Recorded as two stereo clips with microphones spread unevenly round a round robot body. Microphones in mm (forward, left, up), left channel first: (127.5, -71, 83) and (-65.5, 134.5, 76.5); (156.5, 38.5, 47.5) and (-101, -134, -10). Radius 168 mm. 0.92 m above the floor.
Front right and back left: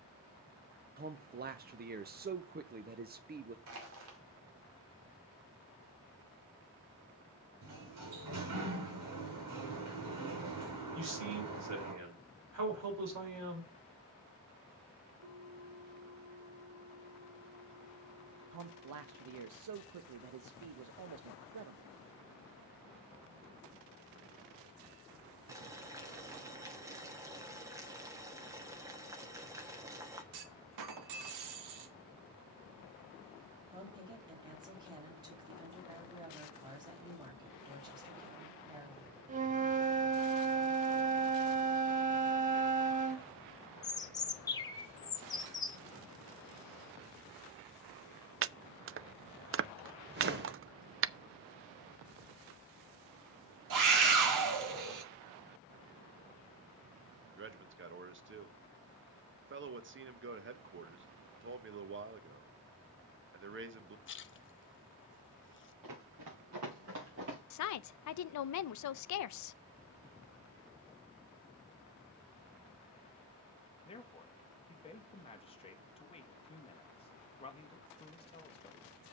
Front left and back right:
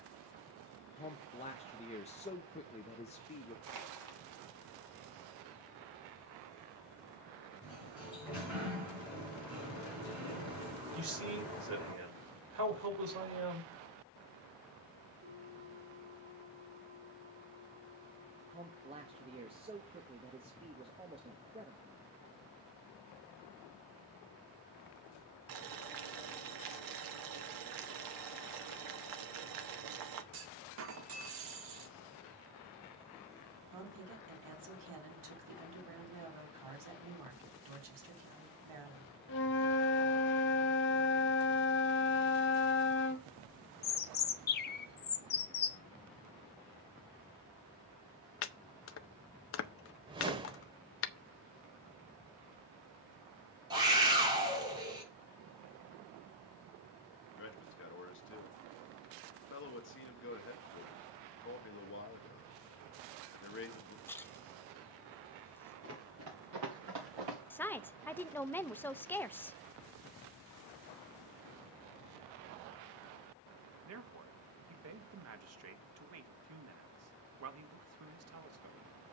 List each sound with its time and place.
1.0 s a man speaking: 105° left, 0.7 m
3.7 s crushing: straight behind, 2 m
7.6 s a sliding door: 125° left, 4.5 m
10.9 s a man speaking: 165° left, 3.5 m
15.2 s a bell: 160° left, 3.5 m
18.5 s a man speaking: 145° left, 0.7 m
25.5 s boiling: 145° right, 1.1 m
30.3 s a clunk: 160° left, 1.0 m
33.7 s a woman speaking: 150° right, 3 m
39.3 s a flute: 75° left, 0.7 m
43.8 s a bird: 20° left, 0.6 m
48.4 s chopping: 90° left, 0.5 m
50.1 s a whoosh: 130° left, 0.7 m
53.7 s a scream: 135° left, 2.0 m
57.4 s a man speaking: 90° left, 1.2 m
64.1 s a splash: 60° right, 0.8 m
65.8 s running footsteps: 155° left, 4 m; by 67.4 s 170° right, 3.5 m
67.5 s a woman speaking: 55° right, 0.6 m
73.8 s a man speaking: 115° right, 1.2 m